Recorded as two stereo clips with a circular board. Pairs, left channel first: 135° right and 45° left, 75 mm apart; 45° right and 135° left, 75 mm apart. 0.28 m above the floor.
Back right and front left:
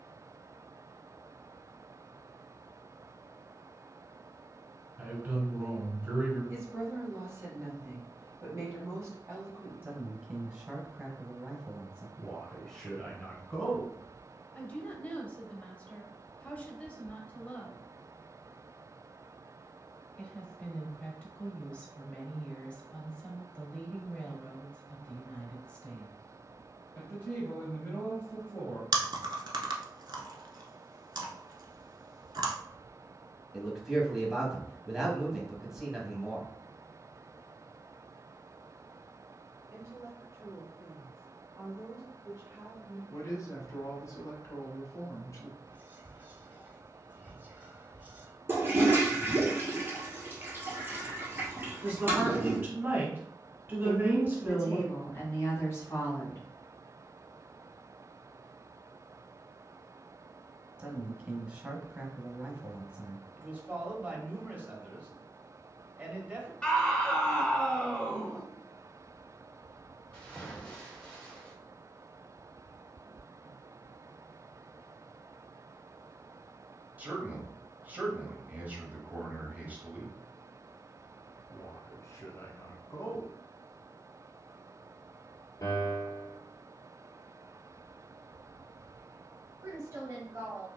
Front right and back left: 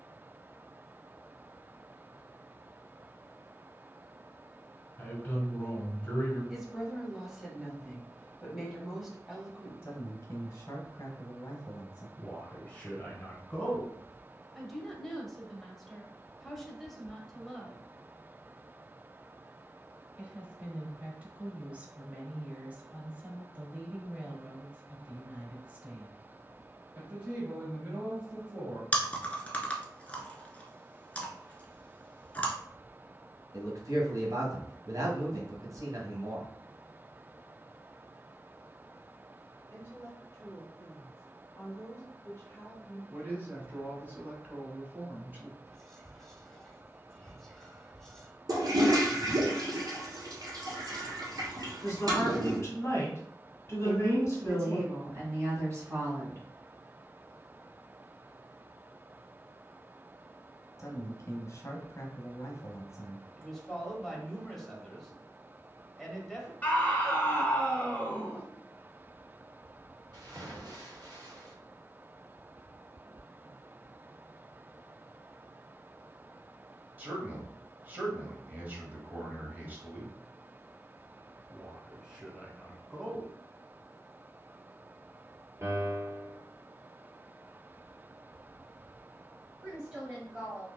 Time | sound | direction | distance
5.0 | a man speaking | 10° left | 2.0 m
6.5 | a woman speaking | 55° left | 1.5 m
9.8 | a man speaking | 15° right | 1.2 m
12.2 | a man speaking | 60° right | 1.6 m
14.5 | a woman speaking | 120° right | 0.9 m
20.2 | a woman speaking | 175° left | 1.2 m
26.9 | a man speaking | 175° right | 1.4 m
28.9 | chewing | 25° left | 0.8 m
33.5 | a man speaking | 130° left | 1.5 m
39.7 | a woman speaking | straight ahead | 1.6 m
43.1 | a man speaking | 165° right | 1.6 m
45.6 | whispering | 30° left | 0.9 m
48.5 | a toilet flushing | 105° left | 1.7 m
51.8 | a woman speaking | straight ahead | 1.8 m
53.8 | a woman speaking | straight behind | 2.5 m
60.8 | a man speaking | 10° right | 1.3 m
63.4 | a man speaking | 30° left | 1.1 m
66.6 | a scream | 75° right | 1.5 m
70.1 | a splash | 155° left | 2.5 m
77.0 | a man speaking | 95° left | 1.2 m
81.5 | a man speaking | 150° right | 1.3 m
85.6 | a piano | 170° right | 1.4 m
89.6 | a woman speaking | 65° left | 1.2 m